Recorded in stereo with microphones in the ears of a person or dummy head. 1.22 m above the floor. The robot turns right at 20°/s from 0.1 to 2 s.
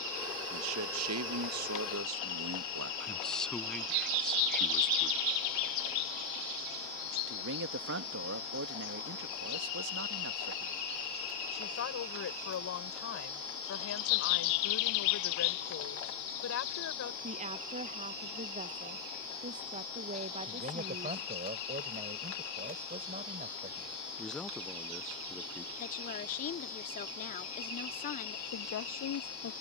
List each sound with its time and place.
0.5 s a man speaking: 110° right; by 2.9 s 80° right
3.0 s a man speaking: 5° left (ahead or behind)
7.3 s a man speaking: 65° right (ahead or behind)
11.5 s a woman speaking: 80° left
17.2 s a woman speaking: 30° right (ahead or behind)
20.4 s a man speaking: 40° right (ahead or behind)
24.2 s a man speaking: 5° left (ahead or behind)
25.8 s a woman speaking: 45° left (ahead or behind)
28.5 s a woman speaking: 80° left